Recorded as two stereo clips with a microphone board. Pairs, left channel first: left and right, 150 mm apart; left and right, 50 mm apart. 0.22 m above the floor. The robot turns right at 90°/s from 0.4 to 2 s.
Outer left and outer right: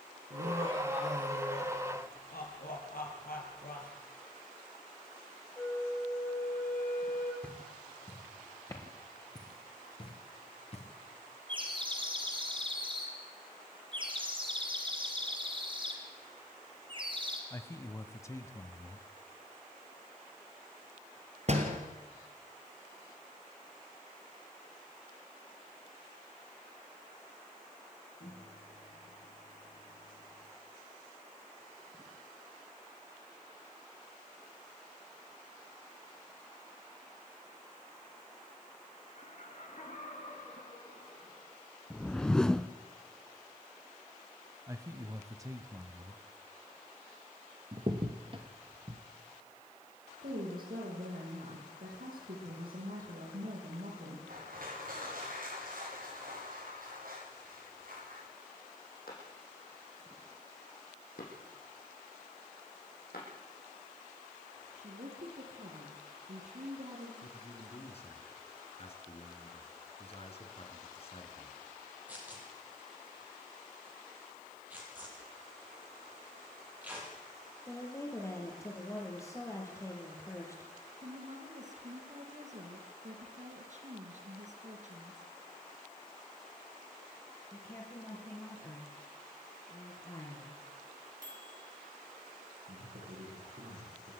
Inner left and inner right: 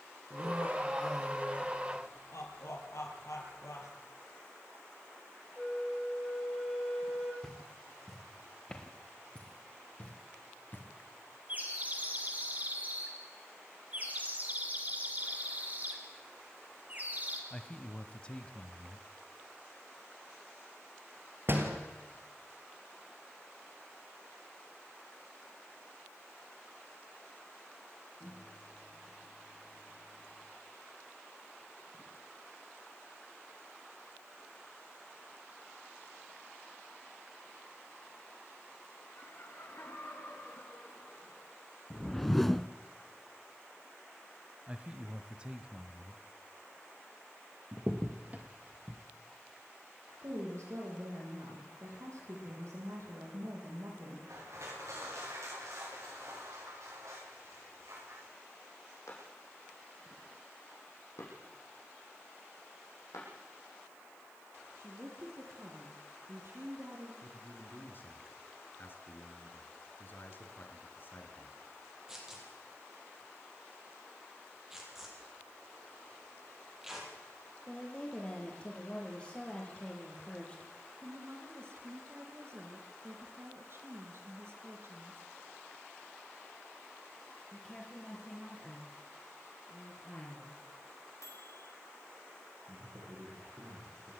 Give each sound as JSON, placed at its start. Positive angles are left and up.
{"t": 0.3, "sound": "laughter", "azimuth_deg": -65, "distance_m": 5.0}
{"t": 5.6, "sound": "a flute", "side_deg": 15, "distance_m": 3.0}
{"t": 7.4, "sound": "footsteps", "side_deg": 10, "distance_m": 3.5}
{"t": 11.5, "sound": "a bird", "side_deg": -30, "distance_m": 3.0}
{"t": 17.5, "sound": "a man speaking", "side_deg": 20, "distance_m": 1.0}
{"t": 21.5, "sound": "a door slam", "side_deg": -45, "distance_m": 3.0}
{"t": 28.2, "sound": "a microwave", "side_deg": 85, "distance_m": 9.0}
{"t": 39.1, "sound": "laughter", "side_deg": 55, "distance_m": 4.5}
{"t": 41.9, "sound": "a whoosh", "side_deg": 5, "distance_m": 0.5}
{"t": 44.7, "sound": "a man speaking", "side_deg": -20, "distance_m": 1.0}
{"t": 47.7, "sound": "a crack", "side_deg": -35, "distance_m": 1.8}
{"t": 50.2, "sound": "a woman speaking", "side_deg": -75, "distance_m": 9.5}
{"t": 54.3, "sound": "crushing", "side_deg": -65, "distance_m": 9.5}
{"t": 59.1, "sound": "a clap", "side_deg": 80, "distance_m": 7.0}
{"t": 64.8, "sound": "a woman speaking", "side_deg": -65, "distance_m": 4.0}
{"t": 67.2, "sound": "a man speaking", "side_deg": 40, "distance_m": 3.0}
{"t": 72.1, "sound": "tearing paper", "side_deg": -10, "distance_m": 5.5}
{"t": 77.7, "sound": "a woman speaking", "side_deg": 20, "distance_m": 5.0}
{"t": 81.0, "sound": "a woman speaking", "side_deg": -55, "distance_m": 3.5}
{"t": 87.5, "sound": "a woman speaking", "side_deg": 25, "distance_m": 4.0}
{"t": 91.2, "sound": "a microwave", "side_deg": 65, "distance_m": 2.5}
{"t": 92.7, "sound": "a man speaking", "side_deg": -70, "distance_m": 9.0}